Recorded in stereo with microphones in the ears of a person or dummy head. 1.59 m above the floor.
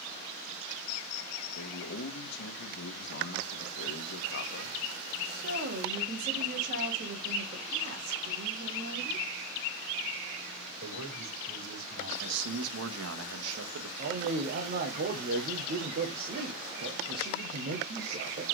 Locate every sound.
1.6 s a man speaking: 60° left (ahead or behind), 1.4 m
5.2 s a woman speaking: 50° right (ahead or behind), 1.8 m
10.8 s a man speaking: 50° right (ahead or behind), 5.5 m
12.2 s a man speaking: 75° right (ahead or behind), 1.7 m
14.0 s a man speaking: 45° right (ahead or behind), 1.4 m